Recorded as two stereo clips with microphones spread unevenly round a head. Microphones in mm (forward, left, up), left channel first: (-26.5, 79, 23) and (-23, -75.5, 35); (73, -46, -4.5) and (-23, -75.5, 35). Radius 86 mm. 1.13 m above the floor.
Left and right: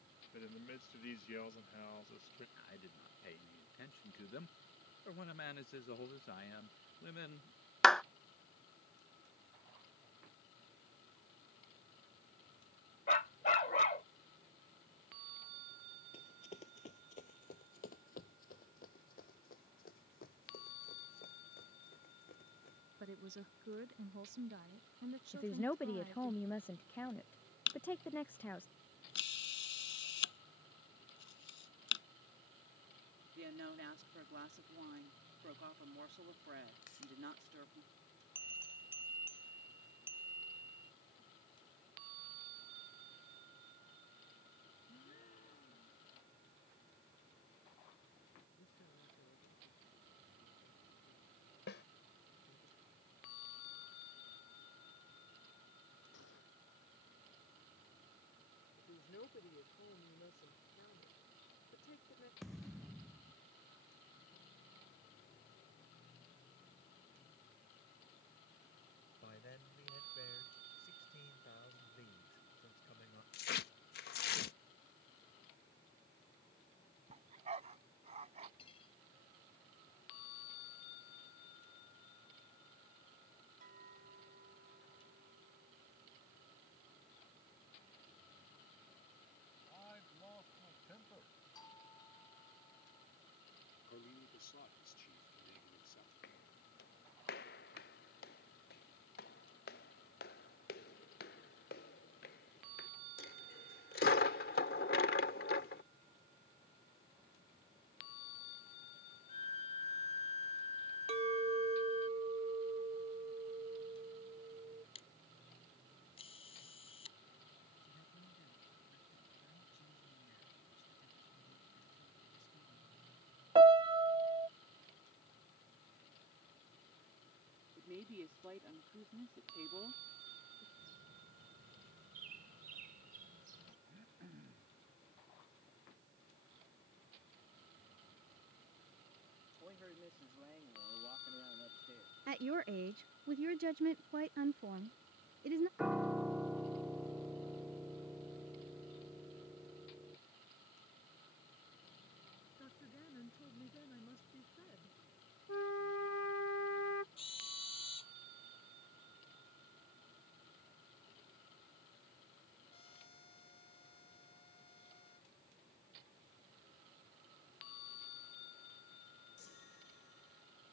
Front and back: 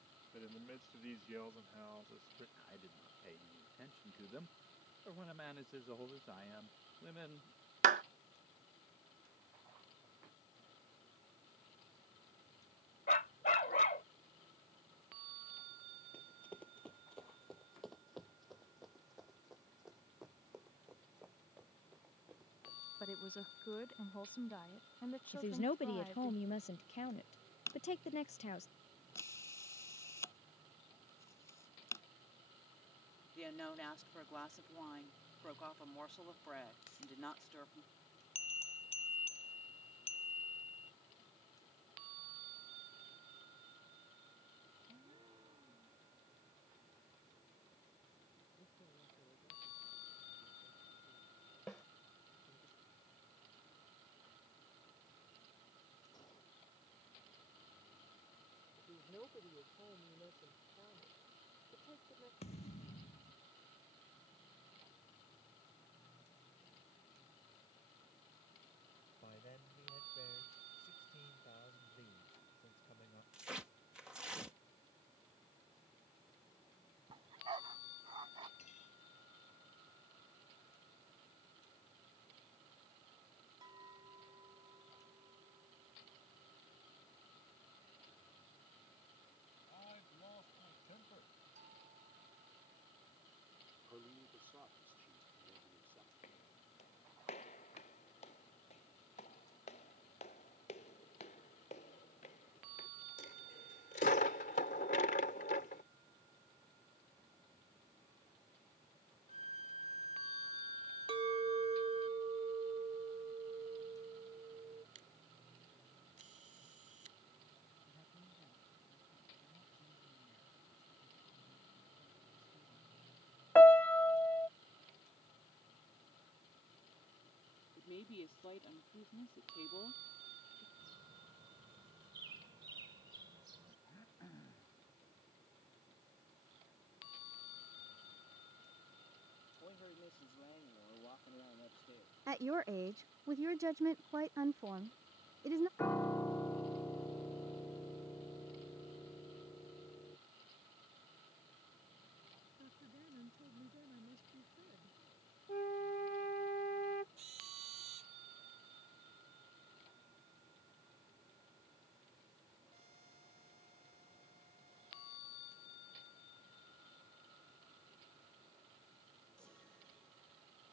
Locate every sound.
0.3 s a man speaking: 95° left; by 2.5 s 130° left
2.6 s a man speaking: 100° left
7.8 s a clap: 175° left
13.1 s a dog barking: 45° left
16.1 s running footsteps: 120° left
23.0 s a woman speaking: 60° right
25.3 s a woman speaking: 10° left
27.7 s a camera shutter: 90° left
33.4 s a woman speaking: 65° right
36.8 s a pop: 45° left
38.4 s a bell: 10° right
44.9 s a gasp: 130° left
48.6 s a man speaking: 80° left
51.7 s a snare drum: 105° left
56.1 s a gunshot: 85° left
58.8 s a woman speaking: 105° left
62.4 s a thud: straight ahead
69.2 s a man speaking: 55° left
73.3 s tearing paper: 115° left
77.1 s a dog barking: 140° right
78.6 s cutlery clinking: 30° left
83.6 s a clink: 125° right
89.7 s a man speaking: 5° left
91.5 s a doorbell: 160° left
93.9 s a man speaking: 115° left
96.2 s footsteps: 55° left
103.2 s a dropped coin: 55° left
109.3 s a violin: 140° left
111.1 s a clink: 140° right
115.0 s a camera shutter: 145° left
117.8 s a man speaking: 100° left
123.5 s a piano: 30° right
127.8 s a woman speaking: 10° right
130.8 s a bird: 120° right
133.8 s throat clearing: 45° right
139.6 s a man speaking: 10° right
142.3 s a woman speaking: 90° right
145.8 s a piano: 5° right
152.6 s a woman speaking: 165° left
155.5 s a flute: 70° left
157.2 s a drill: 145° left
162.7 s a trumpet: 145° left
169.4 s a chime: 105° left